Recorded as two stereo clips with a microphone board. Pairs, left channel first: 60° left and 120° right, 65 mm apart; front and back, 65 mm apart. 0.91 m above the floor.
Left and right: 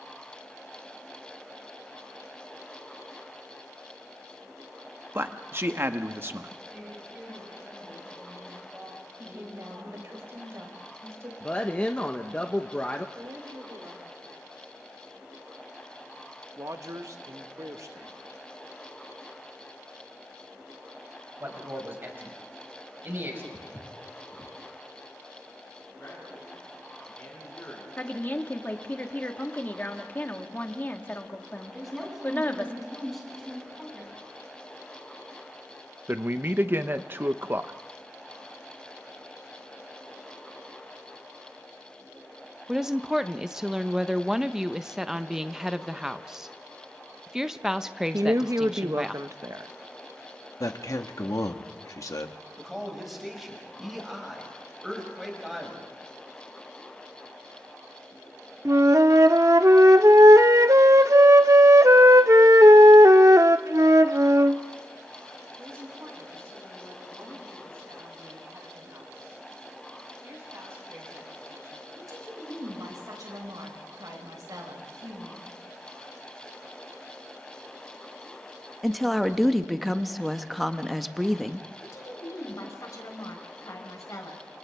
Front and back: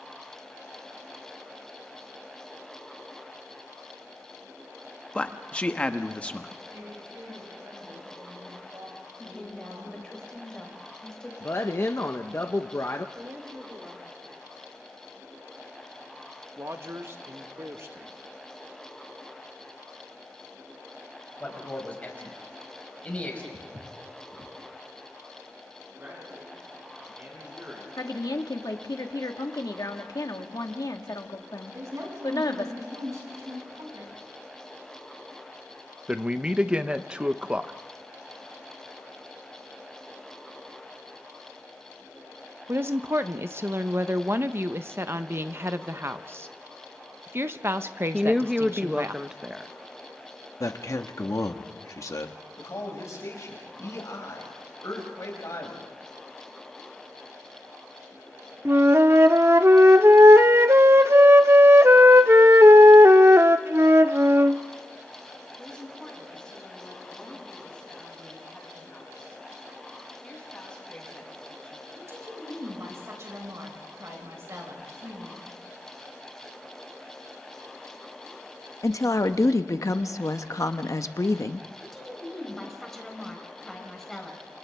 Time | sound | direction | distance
5.2 | a man speaking | 70° right | 1.0 m
6.7 | a woman speaking | 165° left | 6.5 m
9.2 | a woman speaking | 75° right | 4.5 m
11.4 | a woman speaking | 5° left | 0.8 m
13.2 | a woman speaking | 130° right | 3 m
16.6 | a man speaking | 140° right | 1.3 m
21.4 | a man speaking | 65° right | 4.5 m
23.5 | footsteps | 135° left | 4 m
26.0 | a man speaking | 120° left | 9.5 m
28.0 | a woman speaking | straight ahead | 1.6 m
31.7 | a woman speaking | 150° left | 7 m
36.1 | a man speaking | 120° right | 0.7 m
42.7 | a woman speaking | 165° left | 0.7 m
48.1 | a woman speaking | 100° right | 0.7 m
50.6 | a man speaking | 35° left | 1.3 m
52.6 | a man speaking | 30° right | 5.5 m
58.6 | a flute | 140° right | 0.6 m
65.6 | a woman speaking | 75° right | 6.5 m
72.0 | a woman speaking | 135° right | 4.5 m
78.8 | a woman speaking | 30° right | 0.8 m
81.8 | a woman speaking | 85° left | 4 m